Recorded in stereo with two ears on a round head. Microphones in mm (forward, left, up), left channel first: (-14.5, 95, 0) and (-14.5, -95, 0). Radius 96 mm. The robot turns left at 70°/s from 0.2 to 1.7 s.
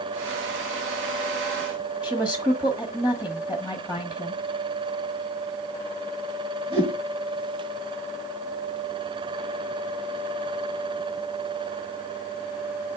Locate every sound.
2.0 s a woman speaking: 5° right (ahead or behind), 1.4 m
6.7 s a whoosh: 20° right (ahead or behind), 5 m